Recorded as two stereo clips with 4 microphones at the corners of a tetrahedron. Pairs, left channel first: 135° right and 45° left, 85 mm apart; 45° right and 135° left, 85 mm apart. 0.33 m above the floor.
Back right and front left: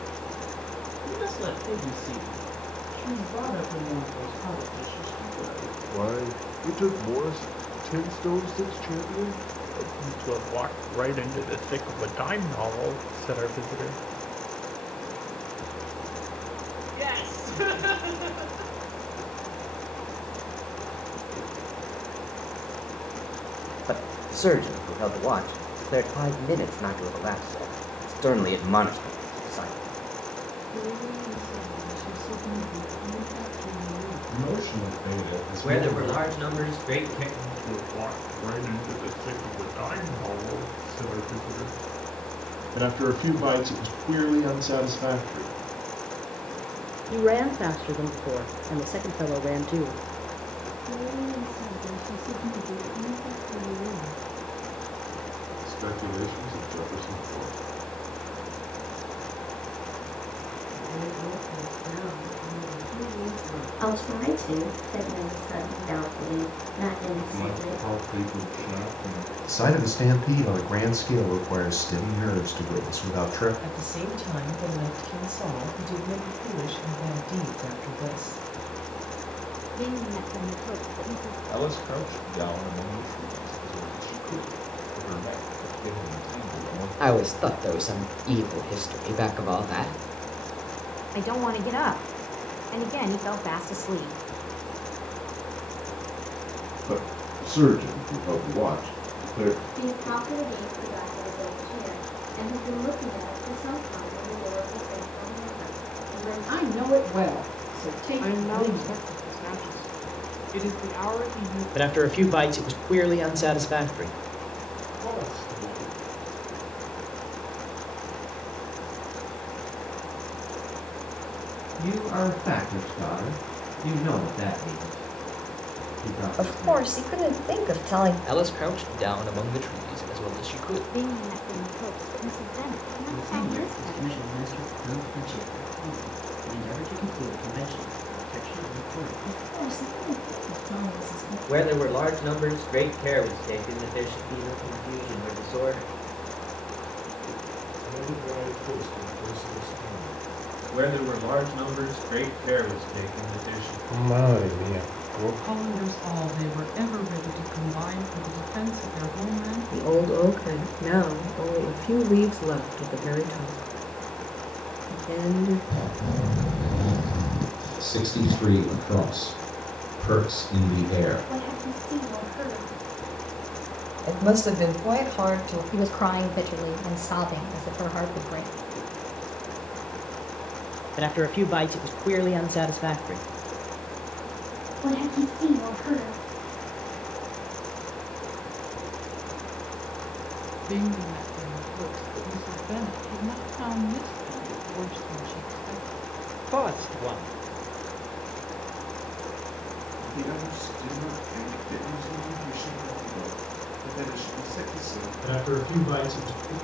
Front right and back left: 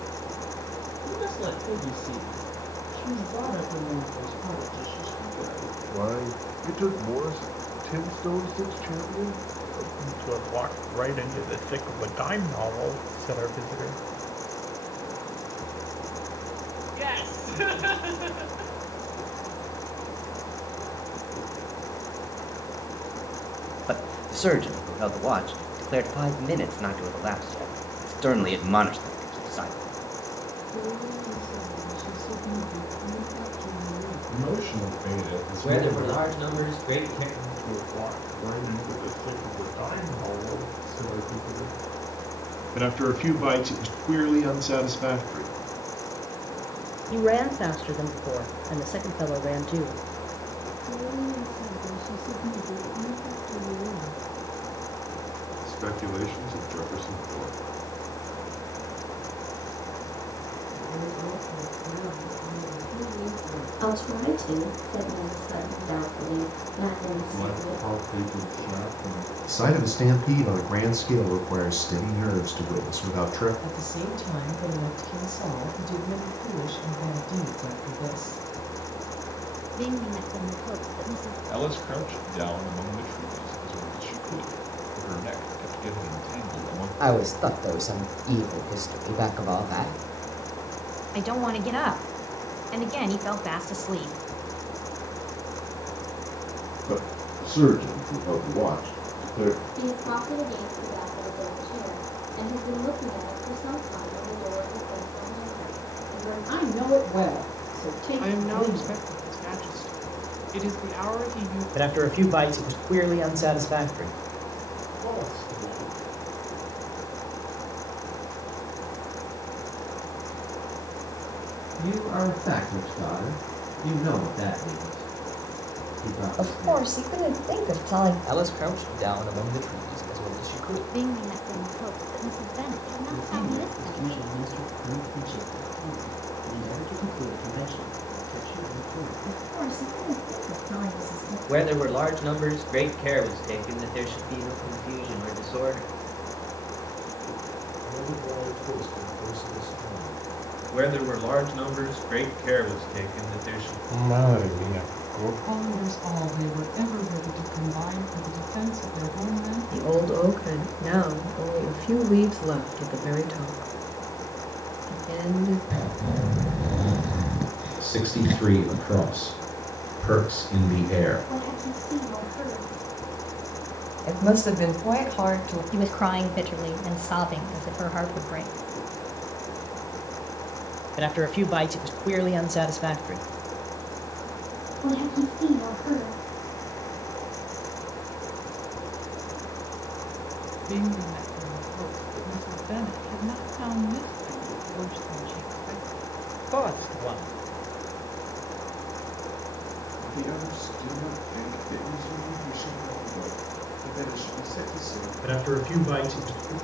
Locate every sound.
1.1 s a woman speaking: 55° right, 5 m; by 5.6 s 90° right, 3.5 m
5.9 s a man speaking: 160° left, 0.8 m
10.0 s a man speaking: 80° right, 0.9 m
17.0 s laughter: 85° left, 1.6 m
23.9 s a man speaking: 140° right, 1.3 m
30.7 s a woman speaking: 30° right, 3.5 m
34.3 s a man speaking: 100° right, 3.5 m
35.6 s a man speaking: 45° right, 5.5 m
37.4 s a man speaking: 50° right, 4.5 m
42.8 s a man speaking: 50° left, 2 m
47.1 s a woman speaking: 15° left, 1.0 m
50.9 s a woman speaking: 25° right, 5 m
55.6 s a man speaking: 40° left, 3 m
60.8 s a woman speaking: 55° right, 4 m
63.8 s a woman speaking: 60° right, 3.5 m
67.2 s a man speaking: 5° right, 6 m
69.4 s a man speaking: 90° right, 2.5 m
73.6 s a woman speaking: 25° right, 2.5 m
79.8 s a woman speaking: 145° right, 1.0 m
81.5 s a man speaking: 120° right, 1.8 m
87.0 s a man speaking: 120° left, 1.2 m
91.1 s a woman speaking: 130° right, 1.1 m
96.9 s a man speaking: 25° right, 3.5 m
99.8 s a woman speaking: 75° right, 4.5 m
106.5 s a woman speaking: 5° right, 5 m
108.2 s a woman speaking: 130° right, 1.4 m
111.8 s a man speaking: 140° left, 1.3 m
115.0 s a man speaking: 35° right, 5.5 m
121.8 s a man speaking: 75° right, 3.5 m
126.4 s a woman speaking: 115° left, 1.4 m
128.2 s a man speaking: 145° left, 1.2 m
130.9 s a woman speaking: 170° right, 0.9 m
133.1 s a man speaking: 40° right, 5 m
139.2 s a woman speaking: 155° right, 3 m
141.5 s a man speaking: 130° right, 1.5 m
147.8 s a man speaking: 25° right, 6 m
150.7 s a man speaking: 35° left, 3.5 m
153.9 s a cough: 90° left, 1.7 m
155.4 s a woman speaking: 95° left, 1.9 m
159.7 s a woman speaking: 155° right, 1.3 m
165.7 s a zipper: 150° right, 3.5 m
167.8 s a man speaking: 115° right, 3 m
171.3 s a woman speaking: 5° right, 2.5 m
174.0 s a woman speaking: 10° left, 1.7 m
175.7 s a woman speaking: 115° right, 1.3 m
181.0 s a man speaking: 135° right, 0.8 m
184.8 s a woman speaking: 45° right, 3.5 m
190.7 s a woman speaking: 100° left, 1.0 m
196.5 s a man speaking: 5° right, 0.9 m
200.0 s a man speaking: 10° right, 4.5 m
205.2 s a man speaking: 135° right, 3.5 m